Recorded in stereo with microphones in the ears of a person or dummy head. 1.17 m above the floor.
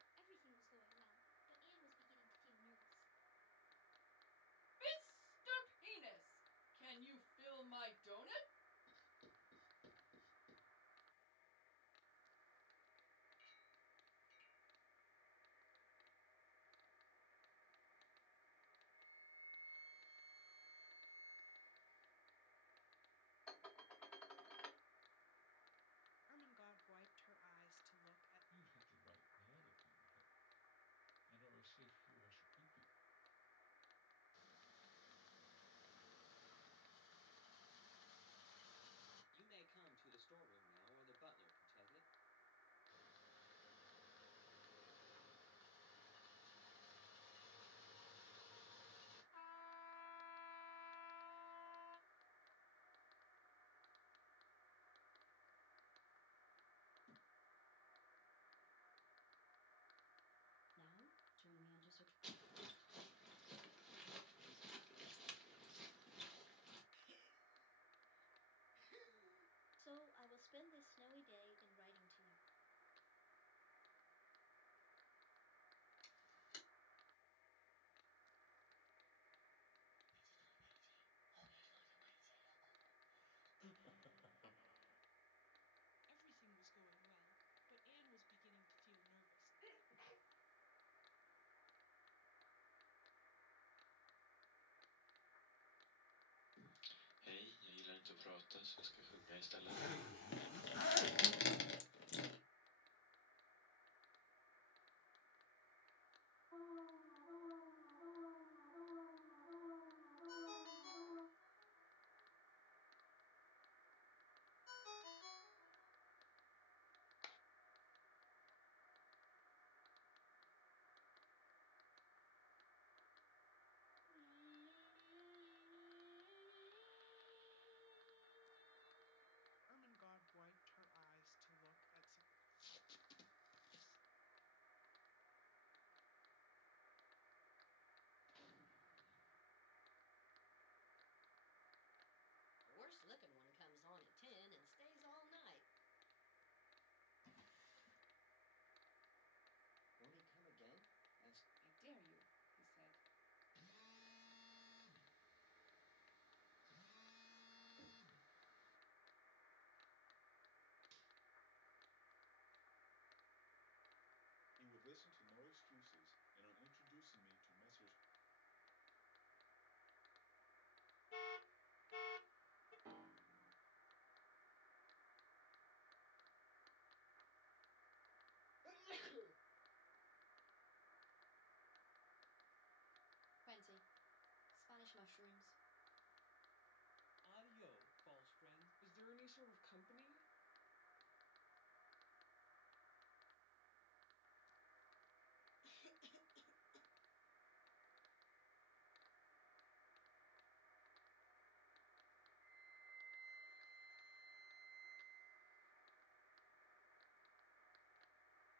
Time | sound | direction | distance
0.2 | a woman speaking | 5° left (ahead or behind) | 0.9 m
4.8 | a shout | 40° left (ahead or behind) | 1.8 m
8.9 | writing | 45° left (ahead or behind) | 2.5 m
13.4 | a clink | 90° left | 1.9 m
18.9 | a flute | 30° left (ahead or behind) | 1.0 m
23.5 | dishes clattering | 5° left (ahead or behind) | 0.6 m
26.3 | a woman speaking | 70° left (ahead or behind) | 0.5 m
28.5 | a man speaking | 50° left (ahead or behind) | 1.8 m
34.3 | a squeak | 75° left (ahead or behind) | 0.7 m
39.3 | a man speaking | 55° left (ahead or behind) | 1.5 m
42.9 | a squeak | 55° left (ahead or behind) | 1.6 m
49.3 | a trumpet | 60° left (ahead or behind) | 2 m
57.1 | a thud | 55° left (ahead or behind) | 1.8 m
60.8 | a woman speaking | 55° left (ahead or behind) | 1.0 m
62.2 | a rattle | 5° right (ahead or behind) | 1.1 m
66.9 | a gasp | 40° right (ahead or behind) | 0.8 m
69.8 | a woman speaking | 15° left (ahead or behind) | 0.8 m
76.0 | a camera shutter | 75° left (ahead or behind) | 2.0 m
80.1 | whispering | 25° right (ahead or behind) | 0.8 m
83.6 | laughter | 35° left (ahead or behind) | 0.7 m
86.1 | a woman speaking | 80° left | 0.7 m
89.6 | a sneeze | 25° left (ahead or behind) | 1.4 m
96.6 | singing | 85° left | 1.8 m
98.8 | a zipper | 60° left (ahead or behind) | 2.5 m
100.3 | dripping | 60° left (ahead or behind) | 0.8 m
106.5 | an alarm | 25° left (ahead or behind) | 0.9 m
110.3 | a ringtone | 85° left | 1.0 m
117.2 | a clap | 30° left (ahead or behind) | 0.5 m
124.1 | singing | 25° right (ahead or behind) | 1.3 m
129.7 | a woman speaking | 75° left (ahead or behind) | 0.5 m
132.3 | tape being pulled | 25° left (ahead or behind) | 0.6 m
138.2 | a gunshot | centre (ahead or behind) | 0.6 m
142.7 | a woman speaking | 40° left (ahead or behind) | 1.0 m
147.2 | a drawer | 60° left (ahead or behind) | 2.5 m
150.0 | a man speaking | 30° left (ahead or behind) | 1.1 m
151.6 | a woman speaking | 55° left (ahead or behind) | 2 m
153.6 | a phone buzzing | 25° left (ahead or behind) | 1.9 m
157.8 | knocking | 65° left (ahead or behind) | 2 m
160.9 | a microwave | 60° right (ahead or behind) | 0.5 m
164.6 | a man speaking | 55° left (ahead or behind) | 1.7 m
171.1 | an alarm | 60° left (ahead or behind) | 1.1 m
172.8 | a piano | 20° right (ahead or behind) | 0.6 m
178.6 | a sneeze | 5° left (ahead or behind) | 1.3 m
183.5 | a woman speaking | 20° left (ahead or behind) | 1.0 m
187.2 | a man speaking | 40° left (ahead or behind) | 0.8 m
188.8 | a woman speaking | 50° left (ahead or behind) | 1.0 m
195.6 | a cough | 65° left (ahead or behind) | 1.5 m
202.4 | a flute | 20° right (ahead or behind) | 0.9 m